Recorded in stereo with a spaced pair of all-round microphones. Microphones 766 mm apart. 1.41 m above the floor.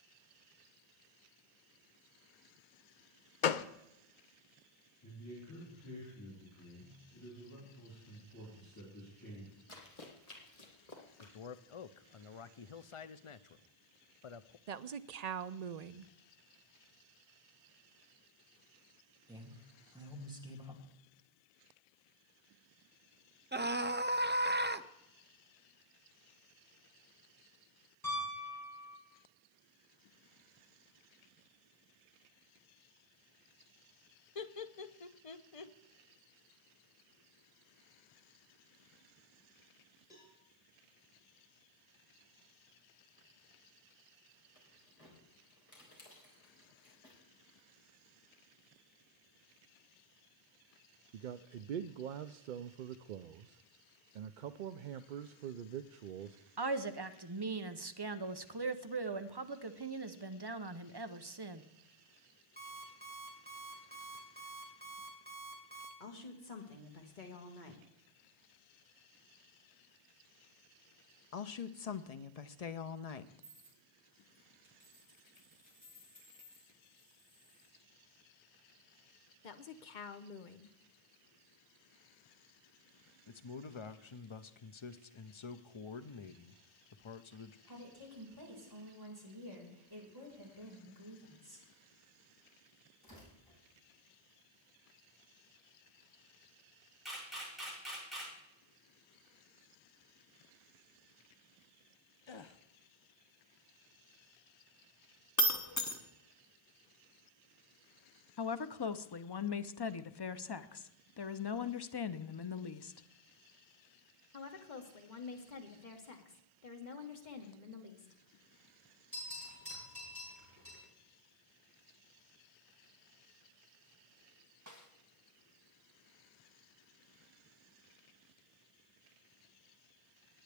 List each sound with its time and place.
3.4 s a gunshot: 80° left, 0.7 m
5.0 s a man speaking: 30° left (ahead or behind), 4.5 m
9.7 s running footsteps: 40° left (ahead or behind), 2.5 m; by 11.3 s 55° left (ahead or behind), 2.5 m
11.2 s a man speaking: 45° left (ahead or behind), 0.6 m
14.7 s a woman speaking: 60° right (ahead or behind), 0.6 m
19.3 s a man speaking: 5° right (ahead or behind), 2.5 m
23.5 s a scream: 15° right (ahead or behind), 0.6 m
28.0 s a piano: 55° left (ahead or behind), 7.5 m
34.4 s laughter: 45° left (ahead or behind), 0.7 m
40.1 s a cowbell: 5° right (ahead or behind), 5 m
44.5 s keys jangling: 45° left (ahead or behind), 3.5 m
51.1 s a man speaking: 85° right, 0.6 m
56.6 s a woman speaking: 35° right (ahead or behind), 0.7 m
62.6 s an alarm clock: 10° left (ahead or behind), 2.5 m
66.0 s a woman speaking: 85° left, 2.0 m
71.3 s a woman speaking: 55° left (ahead or behind), 0.8 m
73.4 s a dropped coin: 25° left (ahead or behind), 6.5 m
79.4 s a woman speaking: 75° left (ahead or behind), 1.0 m
83.3 s a man speaking: 40° left (ahead or behind), 0.7 m
87.7 s a woman speaking: 30° right (ahead or behind), 4.5 m
93.0 s tearing paper: 50° left (ahead or behind), 8.5 m
97.0 s a camera shutter: centre (ahead or behind), 6.5 m
102.3 s a gasp: 40° left (ahead or behind), 0.7 m
105.4 s breaking glass: 20° left (ahead or behind), 1.1 m
108.4 s a woman speaking: 35° left (ahead or behind), 0.6 m
114.3 s a woman speaking: 70° left (ahead or behind), 1.8 m
119.1 s a bell: 30° left (ahead or behind), 7.5 m
124.7 s a snare drum: 20° right (ahead or behind), 2.5 m